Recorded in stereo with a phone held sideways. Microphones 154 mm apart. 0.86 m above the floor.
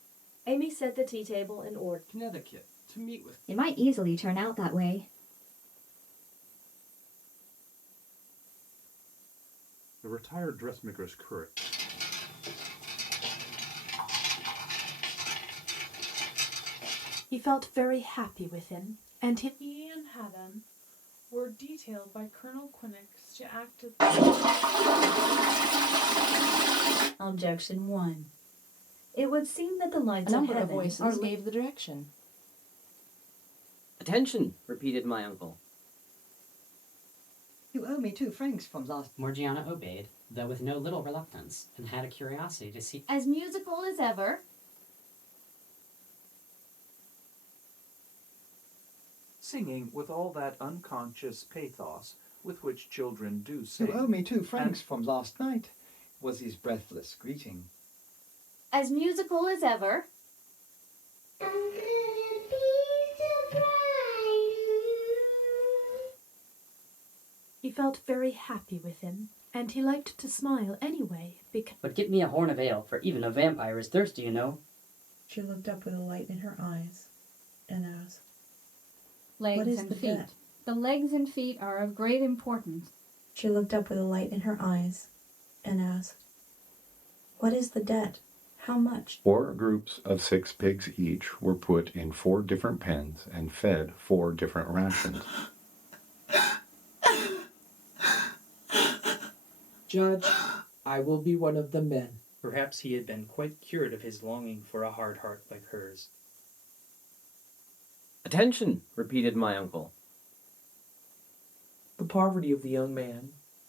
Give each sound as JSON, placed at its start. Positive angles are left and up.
{"t": 0.5, "sound": "a woman speaking", "side_deg": 5, "distance_m": 1.6}
{"t": 2.1, "sound": "a man speaking", "side_deg": 30, "distance_m": 1.7}
{"t": 3.5, "sound": "a woman speaking", "side_deg": 5, "distance_m": 0.8}
{"t": 10.0, "sound": "a man speaking", "side_deg": -20, "distance_m": 1.7}
{"t": 11.6, "sound": "dripping", "side_deg": 55, "distance_m": 0.8}
{"t": 17.3, "sound": "a woman speaking", "side_deg": 20, "distance_m": 1.7}
{"t": 19.6, "sound": "a woman speaking", "side_deg": 40, "distance_m": 1.1}
{"t": 24.0, "sound": "a toilet flushing", "side_deg": -30, "distance_m": 0.6}
{"t": 27.2, "sound": "a woman speaking", "side_deg": 30, "distance_m": 1.4}
{"t": 30.3, "sound": "a woman speaking", "side_deg": 30, "distance_m": 0.7}
{"t": 34.0, "sound": "a man speaking", "side_deg": 10, "distance_m": 0.8}
{"t": 37.7, "sound": "a man speaking", "side_deg": -5, "distance_m": 0.9}
{"t": 39.2, "sound": "a man speaking", "side_deg": 40, "distance_m": 1.2}
{"t": 43.1, "sound": "a woman speaking", "side_deg": -35, "distance_m": 1.1}
{"t": 49.4, "sound": "a man speaking", "side_deg": -20, "distance_m": 1.0}
{"t": 53.8, "sound": "a man speaking", "side_deg": 30, "distance_m": 1.3}
{"t": 58.7, "sound": "a woman speaking", "side_deg": -15, "distance_m": 1.6}
{"t": 61.4, "sound": "singing", "side_deg": 50, "distance_m": 0.8}
{"t": 67.6, "sound": "a woman speaking", "side_deg": 10, "distance_m": 0.7}
{"t": 71.8, "sound": "a man speaking", "side_deg": -30, "distance_m": 0.7}
{"t": 75.3, "sound": "a woman speaking", "side_deg": -55, "distance_m": 0.8}
{"t": 79.4, "sound": "a woman speaking", "side_deg": -25, "distance_m": 0.5}
{"t": 83.4, "sound": "a woman speaking", "side_deg": 15, "distance_m": 1.5}
{"t": 89.2, "sound": "a man speaking", "side_deg": -10, "distance_m": 0.6}
{"t": 94.9, "sound": "crying", "side_deg": 45, "distance_m": 0.6}
{"t": 99.9, "sound": "a woman speaking", "side_deg": 40, "distance_m": 0.7}
{"t": 102.4, "sound": "a man speaking", "side_deg": 55, "distance_m": 0.8}
{"t": 108.2, "sound": "a man speaking", "side_deg": 10, "distance_m": 0.6}
{"t": 112.0, "sound": "a woman speaking", "side_deg": 10, "distance_m": 0.8}